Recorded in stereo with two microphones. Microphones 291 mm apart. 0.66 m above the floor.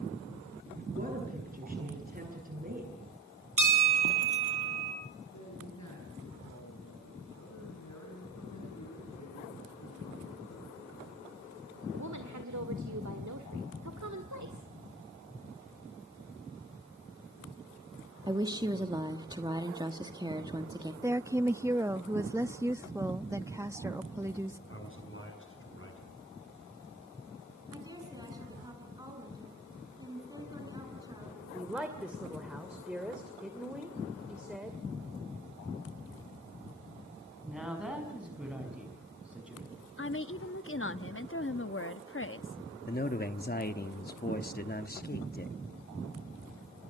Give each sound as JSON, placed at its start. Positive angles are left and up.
{"t": 0.8, "sound": "a woman speaking", "side_deg": -30, "distance_m": 10.0}
{"t": 3.6, "sound": "a bell", "side_deg": -85, "distance_m": 4.0}
{"t": 5.3, "sound": "a man speaking", "side_deg": 70, "distance_m": 6.5}
{"t": 11.9, "sound": "a woman speaking", "side_deg": -65, "distance_m": 1.8}
{"t": 18.3, "sound": "a woman speaking", "side_deg": -15, "distance_m": 1.3}
{"t": 21.0, "sound": "a woman speaking", "side_deg": -10, "distance_m": 0.6}
{"t": 24.7, "sound": "a man speaking", "side_deg": 45, "distance_m": 6.5}
{"t": 27.7, "sound": "a woman speaking", "side_deg": -10, "distance_m": 7.5}
{"t": 31.5, "sound": "a woman speaking", "side_deg": -5, "distance_m": 2.5}
{"t": 37.4, "sound": "a woman speaking", "side_deg": -5, "distance_m": 6.0}
{"t": 40.0, "sound": "a woman speaking", "side_deg": 45, "distance_m": 0.8}
{"t": 42.9, "sound": "a man speaking", "side_deg": 30, "distance_m": 0.9}